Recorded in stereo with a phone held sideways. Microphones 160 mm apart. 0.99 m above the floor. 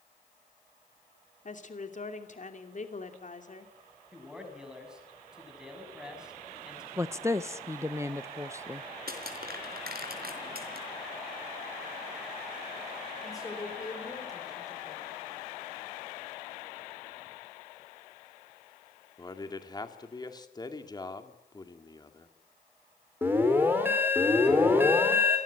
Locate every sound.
1.4 s a woman speaking: 50° left (ahead or behind), 2.5 m
4.1 s a man speaking: 5° right (ahead or behind), 6.5 m
7.0 s a woman speaking: 20° right (ahead or behind), 0.5 m
9.1 s crushing: 70° right (ahead or behind), 4.5 m
13.2 s a woman speaking: 20° left (ahead or behind), 4.5 m
19.2 s a man speaking: 25° left (ahead or behind), 2.5 m
23.2 s an alarm: 15° right (ahead or behind), 4.5 m